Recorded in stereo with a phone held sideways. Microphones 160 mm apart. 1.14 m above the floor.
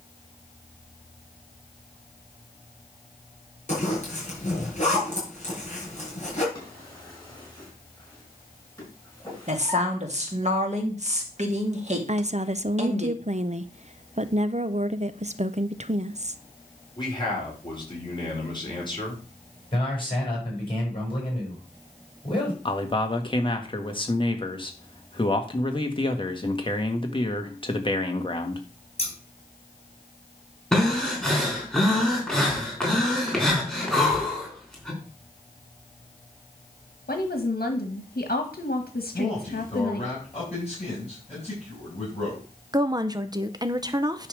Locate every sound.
3.7 s a zipper: 45° left (ahead or behind), 6 m
6.5 s a drawer: 20° left (ahead or behind), 5.5 m
9.5 s a woman speaking: 45° right (ahead or behind), 2 m
12.1 s a woman speaking: 45° right (ahead or behind), 0.5 m
17.0 s a man speaking: 30° left (ahead or behind), 4.5 m
19.7 s a man speaking: 35° left (ahead or behind), 6.5 m
22.6 s a man speaking: 30° left (ahead or behind), 1.5 m
29.0 s scissors: 40° left (ahead or behind), 3 m
30.7 s breathing: 5° left (ahead or behind), 3.5 m
37.1 s a woman speaking: 75° left (ahead or behind), 1.4 m
39.1 s a man speaking: 45° left (ahead or behind), 5 m
42.7 s a woman speaking: 25° right (ahead or behind), 0.7 m